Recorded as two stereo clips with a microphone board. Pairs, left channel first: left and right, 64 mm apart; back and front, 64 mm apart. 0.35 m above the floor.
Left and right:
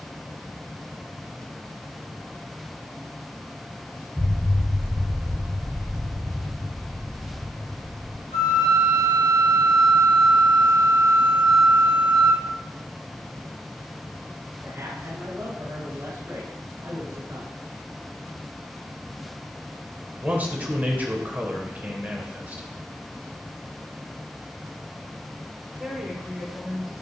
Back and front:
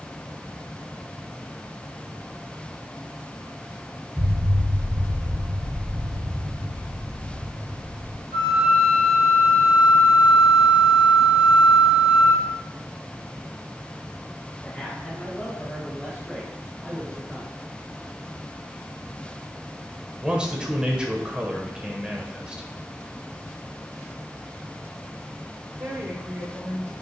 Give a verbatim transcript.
Once the true nature of color became manifest. Very agreeable.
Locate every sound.
4.2 s an explosion: 5° right, 1.7 m
8.3 s a flute: 65° right, 3 m
14.6 s a man speaking: 100° right, 3 m
20.2 s a man speaking: 60° right, 1.3 m
25.8 s a woman speaking: 20° right, 1.2 m